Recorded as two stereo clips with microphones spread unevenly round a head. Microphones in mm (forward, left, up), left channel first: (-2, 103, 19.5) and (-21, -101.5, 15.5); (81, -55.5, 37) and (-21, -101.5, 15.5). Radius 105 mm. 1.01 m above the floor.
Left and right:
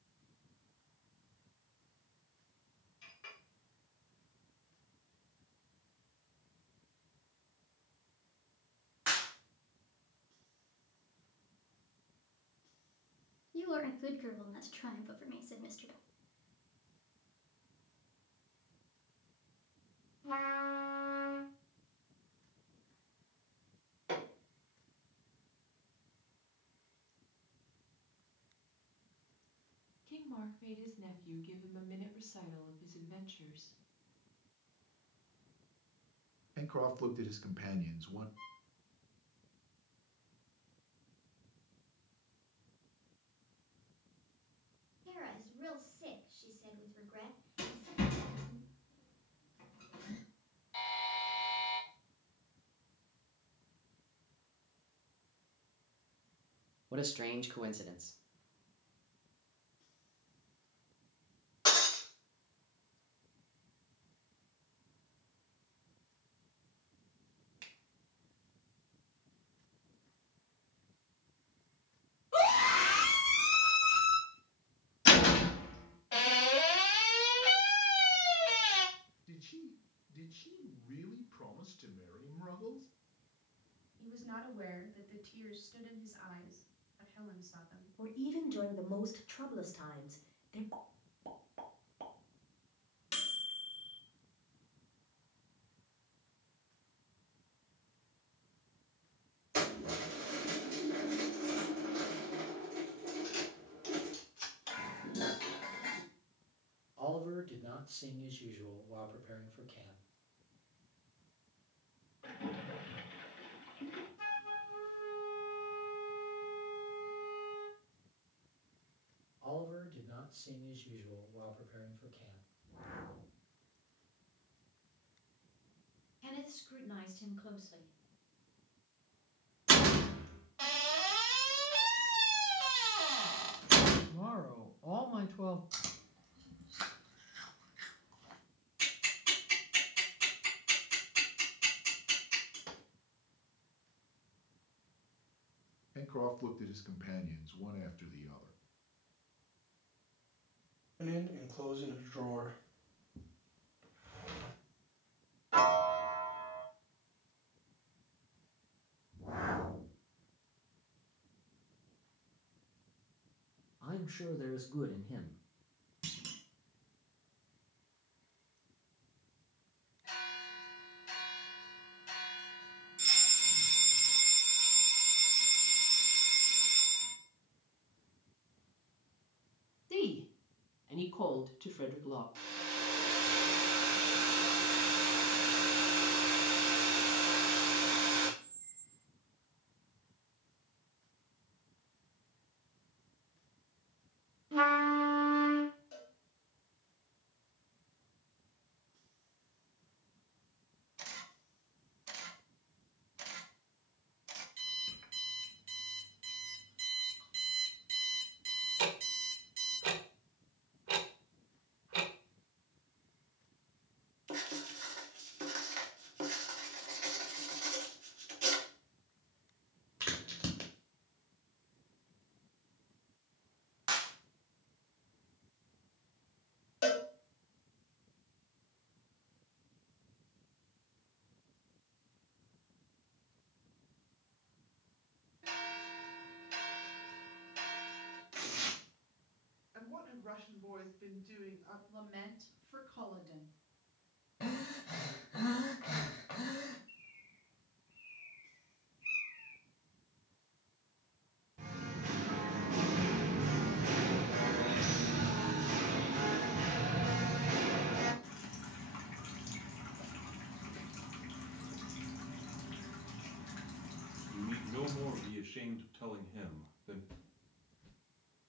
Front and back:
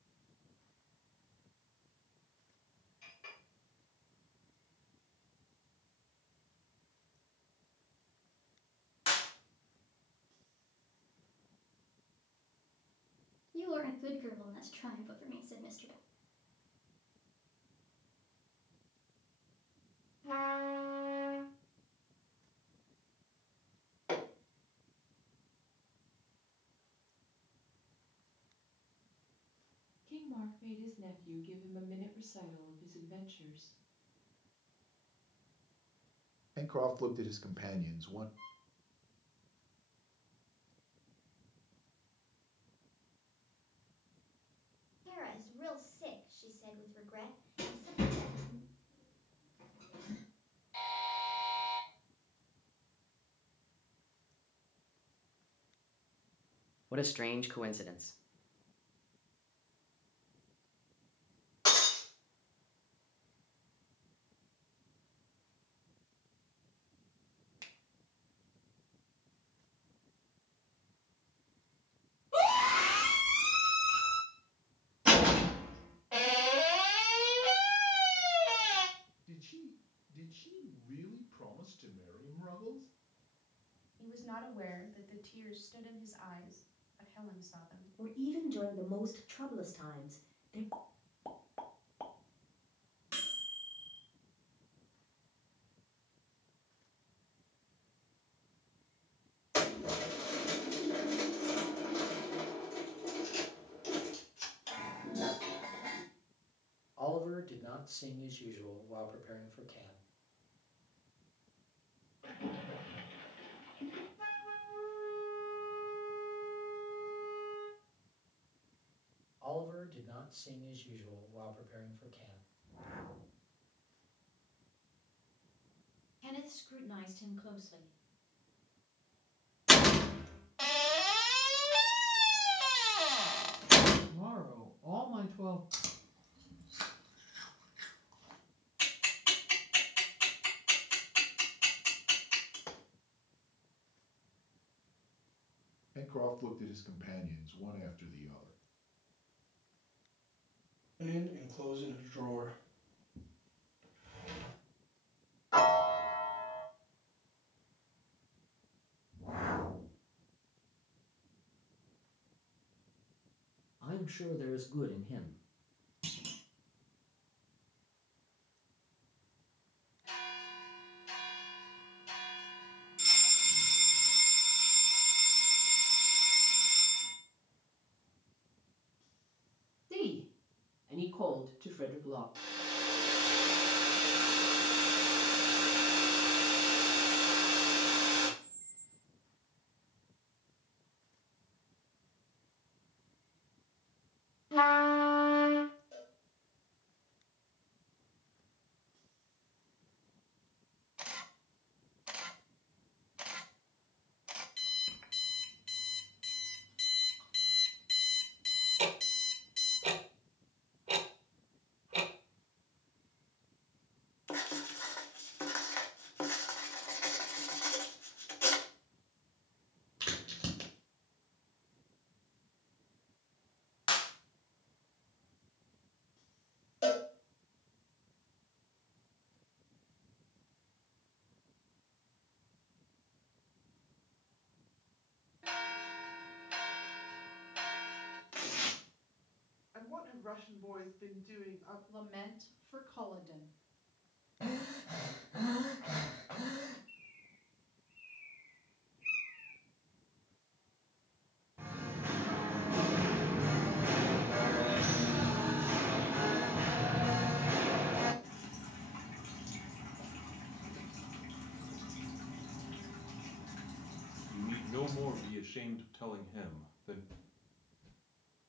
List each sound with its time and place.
3.0 s a clink: 45° left, 1.6 m
9.1 s a clap: 15° right, 1.5 m
13.5 s a woman speaking: 80° left, 1.1 m
20.2 s a trumpet: 15° left, 1.1 m
24.1 s hammering: 55° right, 2 m
30.1 s a woman speaking: 80° left, 1.3 m
36.6 s a man speaking: 100° right, 0.6 m
38.4 s a violin: 75° left, 2 m
45.0 s a woman speaking: 45° right, 2.5 m
47.6 s a rattle: 65° left, 1.7 m
50.7 s a buzzer: 45° left, 0.9 m
56.9 s a man speaking: 60° right, 0.5 m
61.6 s breaking glass: 25° left, 0.9 m
67.6 s a finger snap: 105° right, 1.0 m
72.3 s a scream: 60° left, 1.6 m
75.0 s a door slam: 125° left, 1.2 m
79.3 s a man speaking: 50° left, 1.0 m
84.0 s a woman speaking: 45° right, 2.5 m
88.0 s a woman speaking: 80° left, 1.4 m
90.7 s a pop: 50° right, 0.9 m
93.1 s a microwave: 145° left, 0.6 m
99.5 s keys jangling: 45° right, 2 m
103.2 s a camera shutter: 35° left, 1.4 m
104.7 s dishes clattering: 130° left, 1.0 m
107.0 s a man speaking: 40° right, 1.2 m
112.2 s a splash: 50° left, 1.2 m
114.2 s a flute: 95° left, 0.8 m
119.4 s a man speaking: 75° right, 2 m
122.6 s a whoosh: 70° left, 2 m
126.2 s a woman speaking: 35° left, 1.3 m
129.7 s a door slam: 65° right, 0.8 m
134.1 s a woman speaking: 160° left, 0.6 m
135.7 s chewing: 105° right, 1.0 m
138.8 s ticking: 45° right, 2.5 m
142.7 s a gunshot: 45° right, 0.7 m
145.9 s a man speaking: 45° left, 0.6 m
151.0 s a drawer: 175° right, 0.6 m
155.5 s a piano: 35° right, 0.9 m
159.1 s a whoosh: 15° left, 1.8 m
163.8 s a man speaking: 15° left, 0.5 m
166.0 s a clunk: 130° right, 0.5 m
170.0 s a bell: 35° left, 1.8 m
173.0 s a fire alarm: 80° right, 2 m
179.9 s a woman speaking: 145° left, 1.0 m
182.3 s a hair dryer: 100° right, 1.0 m
188.4 s a squeak: 35° left, 1.4 m
194.5 s a trumpet: 25° right, 1.0 m
195.9 s a cowbell: 70° left, 1.1 m
201.0 s a camera shutter: 85° right, 0.5 m
204.6 s an alarm clock: 60° right, 1.0 m
208.8 s ticking: 125° right, 0.5 m
214.3 s writing: 50° right, 0.8 m
220.0 s a crack: 160° right, 0.8 m
223.9 s a clap: 25° right, 0.6 m
226.8 s a cowbell: 75° left, 1.3 m
235.4 s a bell: 65° right, 0.6 m
238.3 s tearing paper: 50° right, 1.2 m
239.7 s a woman speaking: 50° right, 1.8 m
241.9 s a woman speaking: 50° right, 1.9 m
244.4 s breathing: 70° left, 1.0 m
246.9 s a bird: 20° left, 1.2 m
251.6 s singing: 115° right, 0.6 m
258.2 s dripping: 55° left, 0.7 m
264.3 s a man speaking: 30° right, 0.8 m
267.1 s a whoosh: 155° left, 0.7 m